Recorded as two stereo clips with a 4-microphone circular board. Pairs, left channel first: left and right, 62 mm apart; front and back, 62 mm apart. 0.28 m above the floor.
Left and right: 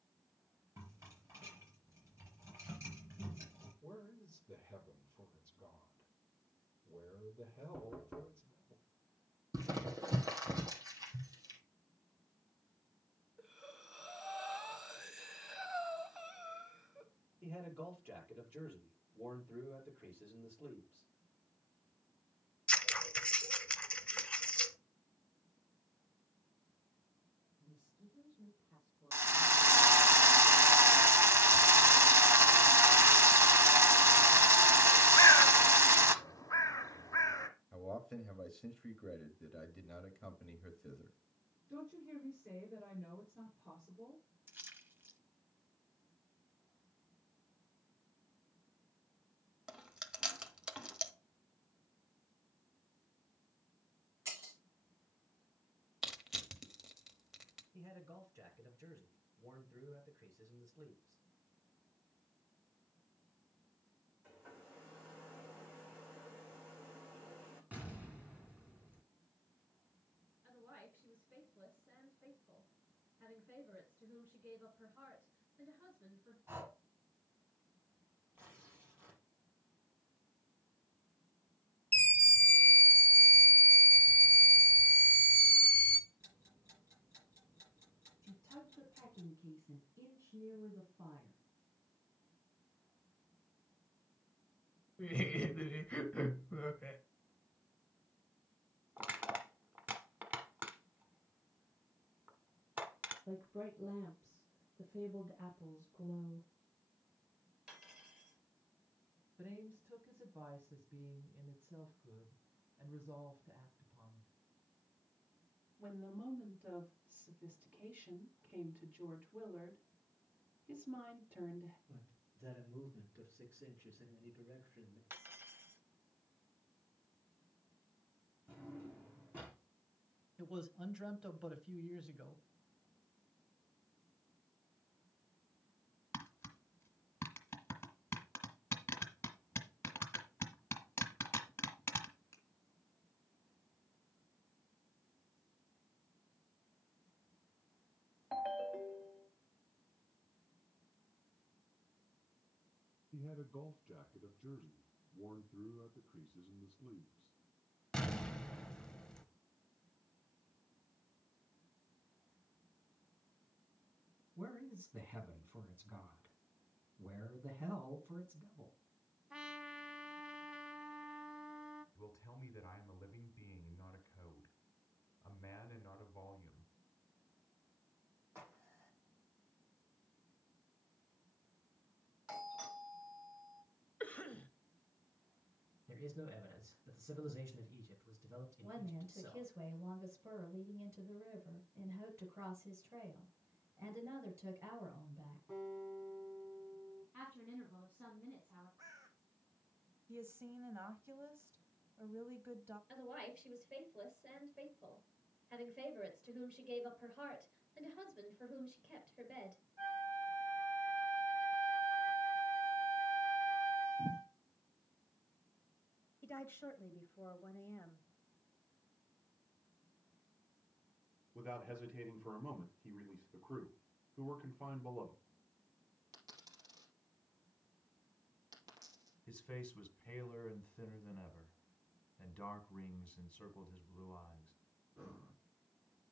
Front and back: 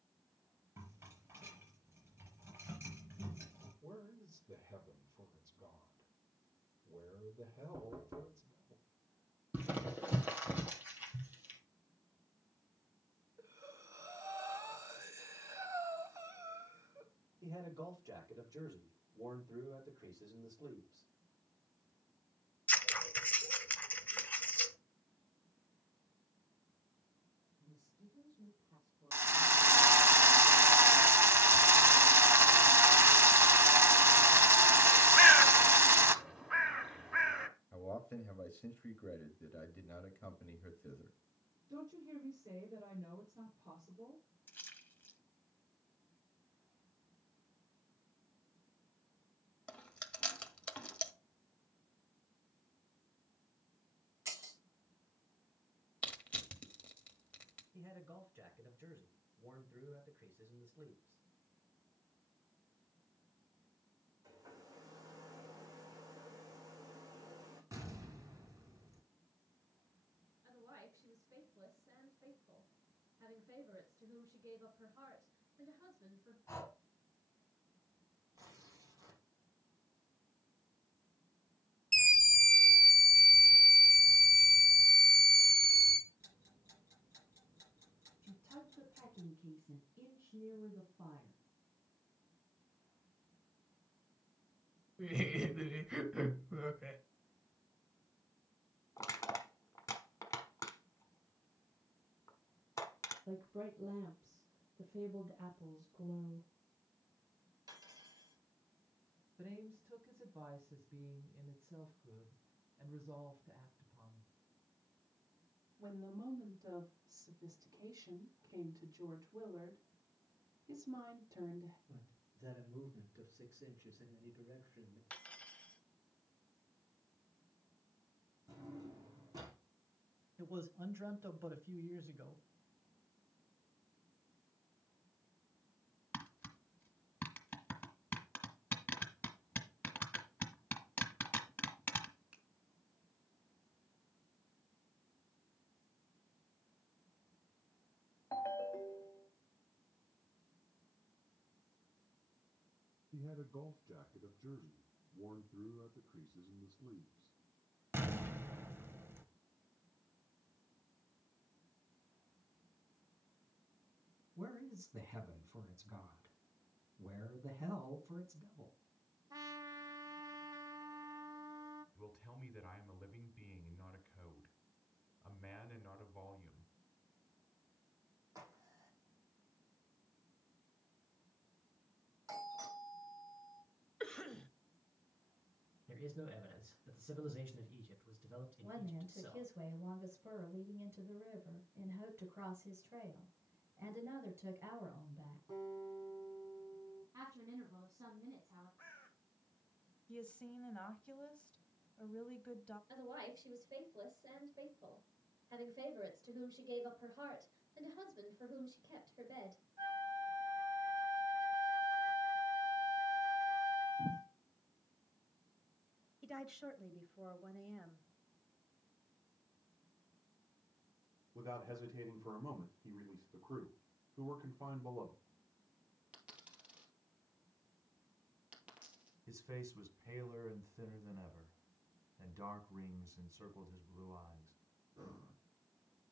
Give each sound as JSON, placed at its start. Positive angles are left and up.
{"t": 0.8, "sound": "a rattle", "azimuth_deg": -130, "distance_m": 5.0}
{"t": 3.8, "sound": "a man speaking", "azimuth_deg": -140, "distance_m": 5.5}
{"t": 7.7, "sound": "knocking", "azimuth_deg": -175, "distance_m": 2.0}
{"t": 9.5, "sound": "crumpling", "azimuth_deg": -115, "distance_m": 2.0}
{"t": 13.4, "sound": "breathing", "azimuth_deg": -170, "distance_m": 1.1}
{"t": 17.4, "sound": "a man speaking", "azimuth_deg": -150, "distance_m": 5.5}
{"t": 22.7, "sound": "scissors", "azimuth_deg": 35, "distance_m": 0.6}
{"t": 27.6, "sound": "a woman speaking", "azimuth_deg": -160, "distance_m": 5.5}
{"t": 29.1, "sound": "a drill", "azimuth_deg": -135, "distance_m": 0.6}
{"t": 35.1, "sound": "a bird", "azimuth_deg": 100, "distance_m": 1.5}
{"t": 37.7, "sound": "a man speaking", "azimuth_deg": 10, "distance_m": 1.0}
{"t": 41.7, "sound": "a woman speaking", "azimuth_deg": -160, "distance_m": 5.0}
{"t": 44.5, "sound": "a splash", "azimuth_deg": -50, "distance_m": 1.0}
{"t": 49.7, "sound": "chewing", "azimuth_deg": -35, "distance_m": 1.2}
{"t": 54.2, "sound": "breaking glass", "azimuth_deg": -135, "distance_m": 2.5}
{"t": 56.0, "sound": "crushing", "azimuth_deg": -20, "distance_m": 1.2}
{"t": 57.7, "sound": "a man speaking", "azimuth_deg": -125, "distance_m": 4.5}
{"t": 64.2, "sound": "a hair dryer", "azimuth_deg": -155, "distance_m": 7.5}
{"t": 67.7, "sound": "an explosion", "azimuth_deg": -155, "distance_m": 3.0}
{"t": 70.4, "sound": "a woman speaking", "azimuth_deg": -145, "distance_m": 3.5}
{"t": 76.5, "sound": "breathing", "azimuth_deg": -45, "distance_m": 2.5}
{"t": 78.3, "sound": "tearing paper", "azimuth_deg": -145, "distance_m": 4.0}
{"t": 81.9, "sound": "a scream", "azimuth_deg": 75, "distance_m": 1.4}
{"t": 86.2, "sound": "ticking", "azimuth_deg": -135, "distance_m": 6.5}
{"t": 88.2, "sound": "a woman speaking", "azimuth_deg": -125, "distance_m": 3.0}
{"t": 95.0, "sound": "laughter", "azimuth_deg": 120, "distance_m": 1.0}
{"t": 99.0, "sound": "crushing", "azimuth_deg": -30, "distance_m": 1.3}
{"t": 103.3, "sound": "a woman speaking", "azimuth_deg": -140, "distance_m": 4.0}
{"t": 107.7, "sound": "cutlery clinking", "azimuth_deg": -165, "distance_m": 4.0}
{"t": 109.4, "sound": "a woman speaking", "azimuth_deg": -135, "distance_m": 2.0}
{"t": 115.8, "sound": "a woman speaking", "azimuth_deg": -155, "distance_m": 4.0}
{"t": 121.9, "sound": "a man speaking", "azimuth_deg": -140, "distance_m": 5.0}
{"t": 125.1, "sound": "cutlery clinking", "azimuth_deg": -60, "distance_m": 0.7}
{"t": 128.5, "sound": "a drawer", "azimuth_deg": -155, "distance_m": 5.0}
{"t": 130.4, "sound": "a man speaking", "azimuth_deg": -165, "distance_m": 1.3}
{"t": 136.1, "sound": "tapping", "azimuth_deg": 55, "distance_m": 1.5}
{"t": 142.3, "sound": "a finger snap", "azimuth_deg": 115, "distance_m": 1.8}
{"t": 148.3, "sound": "a ringtone", "azimuth_deg": -5, "distance_m": 0.8}
{"t": 153.1, "sound": "a man speaking", "azimuth_deg": -165, "distance_m": 7.5}
{"t": 157.9, "sound": "an explosion", "azimuth_deg": 160, "distance_m": 0.9}
{"t": 164.4, "sound": "a man speaking", "azimuth_deg": -145, "distance_m": 3.0}
{"t": 169.3, "sound": "a trumpet", "azimuth_deg": -165, "distance_m": 0.6}
{"t": 171.9, "sound": "a man speaking", "azimuth_deg": 90, "distance_m": 1.7}
{"t": 178.3, "sound": "a crack", "azimuth_deg": -145, "distance_m": 5.5}
{"t": 182.3, "sound": "a doorbell", "azimuth_deg": -165, "distance_m": 4.0}
{"t": 184.0, "sound": "a cough", "azimuth_deg": 60, "distance_m": 0.9}
{"t": 185.9, "sound": "a man speaking", "azimuth_deg": -125, "distance_m": 3.0}
{"t": 188.6, "sound": "a woman speaking", "azimuth_deg": -130, "distance_m": 5.0}
{"t": 195.5, "sound": "a guitar", "azimuth_deg": -165, "distance_m": 6.0}
{"t": 197.1, "sound": "a woman speaking", "azimuth_deg": -150, "distance_m": 3.5}
{"t": 198.8, "sound": "a bird", "azimuth_deg": -60, "distance_m": 2.0}
{"t": 200.1, "sound": "a woman speaking", "azimuth_deg": -60, "distance_m": 1.3}
{"t": 202.9, "sound": "a woman speaking", "azimuth_deg": -165, "distance_m": 5.0}
{"t": 209.8, "sound": "a flute", "azimuth_deg": -140, "distance_m": 4.5}
{"t": 214.0, "sound": "a thud", "azimuth_deg": -125, "distance_m": 3.5}
{"t": 216.2, "sound": "a woman speaking", "azimuth_deg": 100, "distance_m": 1.2}
{"t": 221.3, "sound": "a man speaking", "azimuth_deg": -160, "distance_m": 4.5}
{"t": 226.1, "sound": "a dropped coin", "azimuth_deg": -110, "distance_m": 2.5}
{"t": 229.3, "sound": "a man speaking", "azimuth_deg": 160, "distance_m": 1.9}
{"t": 235.0, "sound": "breathing", "azimuth_deg": -155, "distance_m": 6.0}